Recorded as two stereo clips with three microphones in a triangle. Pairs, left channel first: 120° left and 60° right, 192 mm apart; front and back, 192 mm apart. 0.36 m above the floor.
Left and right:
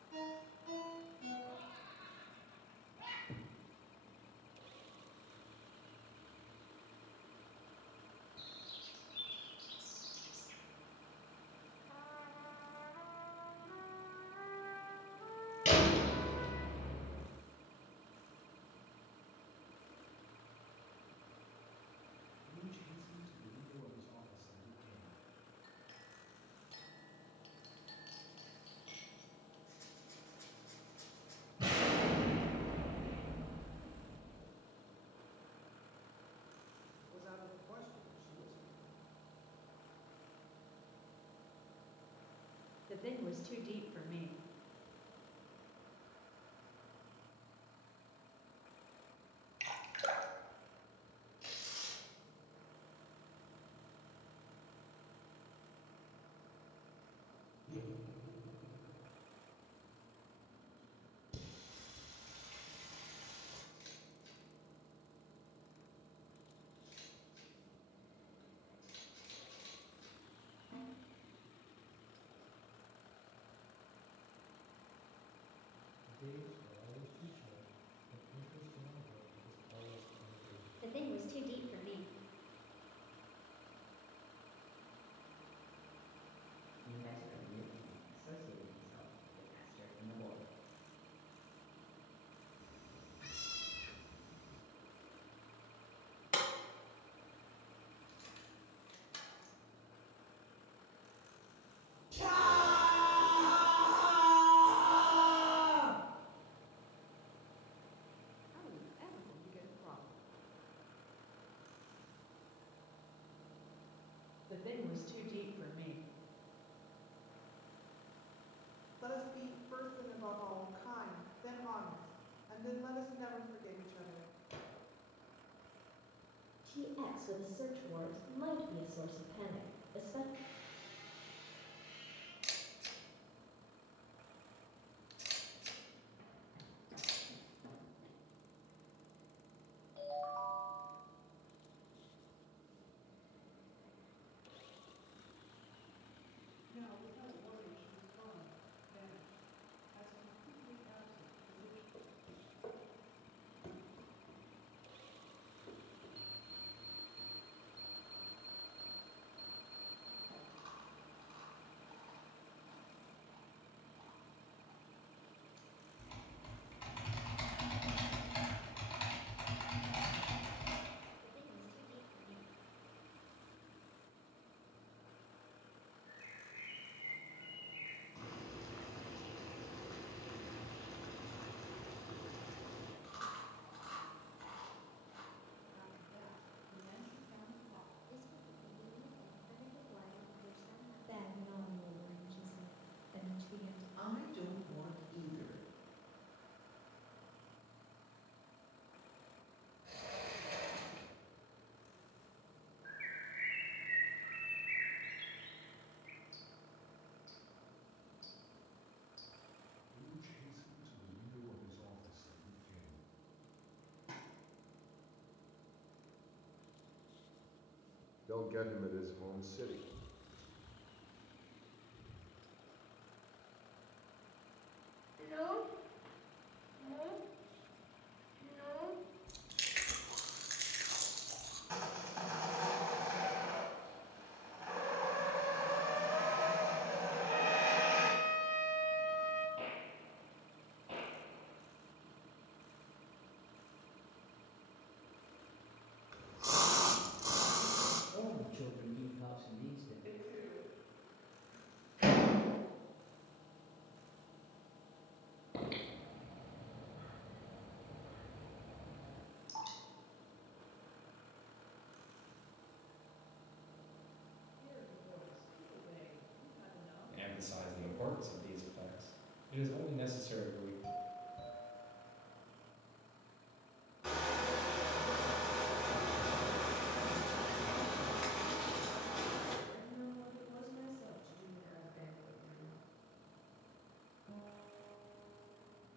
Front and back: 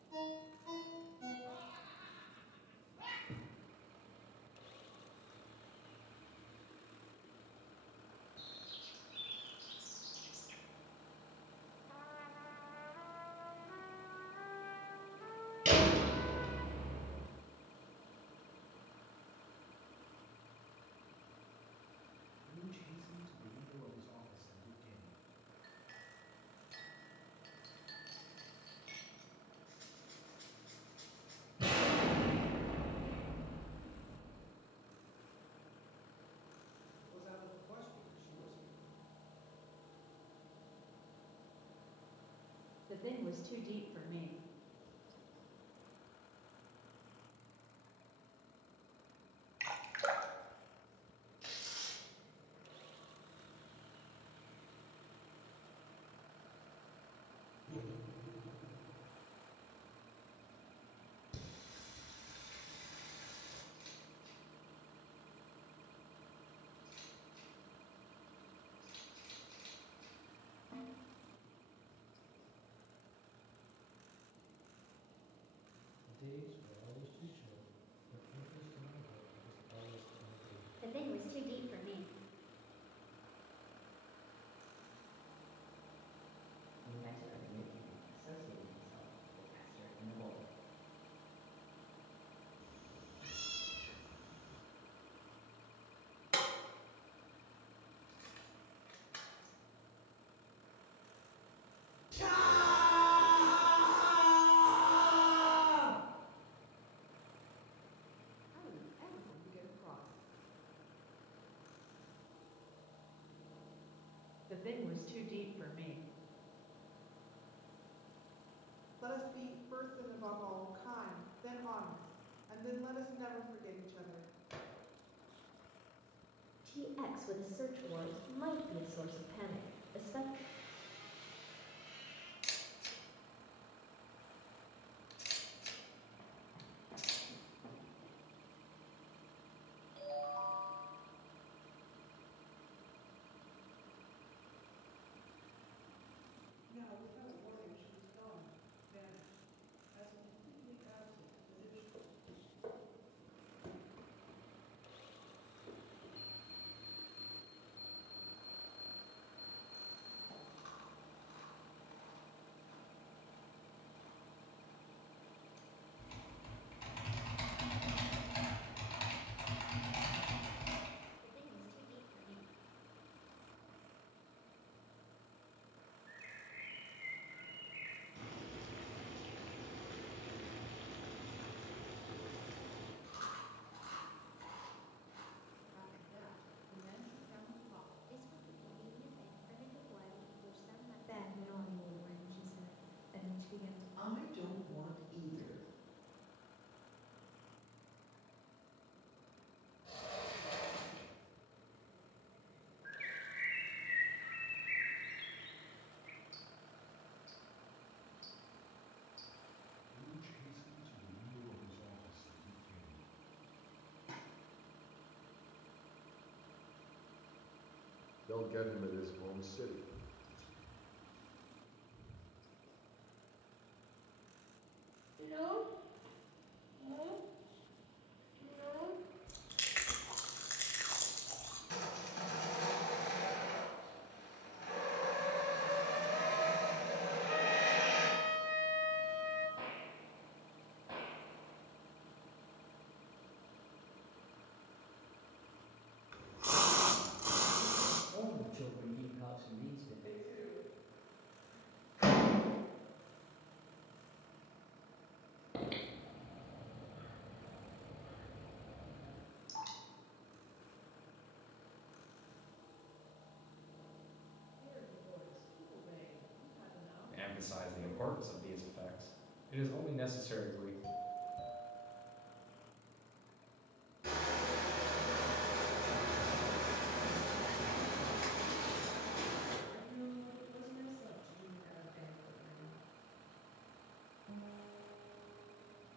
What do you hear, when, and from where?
0.1 s a ringtone: 110° right, 1.6 m
1.4 s laughter: 125° right, 1.1 m
3.3 s a thud: 160° right, 1.8 m
8.4 s a bird: 50° right, 2.5 m
11.9 s a trumpet: 70° left, 0.5 m
15.7 s a door slam: 150° left, 1.1 m
22.5 s a man speaking: 100° left, 1.4 m
25.6 s a clink: 170° left, 0.8 m
29.7 s a rattle: 165° right, 1.6 m
31.6 s an explosion: 120° right, 1.4 m
37.0 s a man speaking: 5° left, 0.9 m
42.9 s a woman speaking: 155° right, 1.0 m
49.6 s dripping: 105° right, 0.6 m
51.4 s tearing paper: 85° left, 2 m
57.7 s cutlery clinking: 55° left, 1.9 m
61.3 s singing: 10° right, 1.1 m
63.7 s a camera shutter: 115° left, 2.5 m
70.7 s a snare drum: 105° right, 3 m
76.1 s a man speaking: 130° right, 1.9 m
80.8 s a woman speaking: 105° left, 1.0 m
86.8 s a man speaking: 125° left, 2.5 m
92.6 s a cat meowing: 125° left, 0.6 m
96.3 s breaking glass: 155° left, 1.0 m
98.1 s keys jangling: 75° left, 1.1 m
102.1 s a scream: 25° right, 1.3 m
108.5 s a woman speaking: 50° left, 1.0 m
114.5 s a woman speaking: 105° right, 1.2 m
119.0 s a woman speaking: 155° left, 1.2 m
124.5 s a gunshot: 90° left, 0.9 m
126.7 s a woman speaking: 100° right, 0.9 m
130.3 s a squeak: 95° right, 3.5 m
132.4 s a camera shutter: 30° right, 0.9 m
136.2 s footsteps: 80° right, 1.5 m; by 138.2 s 70° right, 2.5 m
140.0 s a ringtone: 135° right, 1.3 m
146.7 s a woman speaking: 155° left, 3 m
151.9 s knocking: 145° left, 1.0 m
156.2 s an alarm clock: 50° right, 1.1 m
160.5 s chewing: 5° left, 1.2 m
166.0 s typing on a keyboard: 60° left, 1.7 m
171.2 s a woman speaking: 30° right, 1.2 m
176.1 s a bird: straight behind, 0.9 m
178.2 s boiling: 170° right, 1.1 m
183.0 s chewing: 150° right, 3 m
185.7 s a woman speaking: 105° right, 1.9 m
188.1 s a woman speaking: 100° left, 1.0 m
191.1 s a woman speaking: 65° right, 1.0 m
194.0 s a woman speaking: 135° left, 3 m
199.8 s a sliding door: 60° right, 1.0 m
202.8 s a bird: 25° right, 0.7 m
206.3 s ticking: 170° left, 2.5 m
209.9 s a man speaking: 20° right, 1.4 m
214.1 s a splash: 120° right, 2.5 m
218.3 s a man speaking: 20° right, 0.8 m
219.9 s footsteps: 45° right, 0.6 m; by 222.3 s 95° right, 3 m
225.2 s a child speaking: 145° right, 0.5 m
229.3 s chewing: 80° right, 0.7 m
231.7 s sawing: 20° left, 1.2 m
237.3 s a trumpet: 10° right, 1.1 m
239.6 s a gunshot: 110° right, 1.4 m
246.1 s a splash: 115° right, 0.6 m
248.1 s a man speaking: 115° left, 1.1 m
250.1 s a door slam: 70° right, 1.4 m
255.5 s breathing: 85° left, 2 m
259.5 s dripping: 10° right, 1.8 m
264.6 s a woman speaking: 115° left, 1.5 m
267.1 s a man speaking: 80° right, 1.4 m
270.8 s a doorbell: 30° left, 2.5 m
274.0 s crushing: 145° right, 2.5 m
279.7 s a woman speaking: straight behind, 3 m
284.3 s a guitar: 145° right, 1.2 m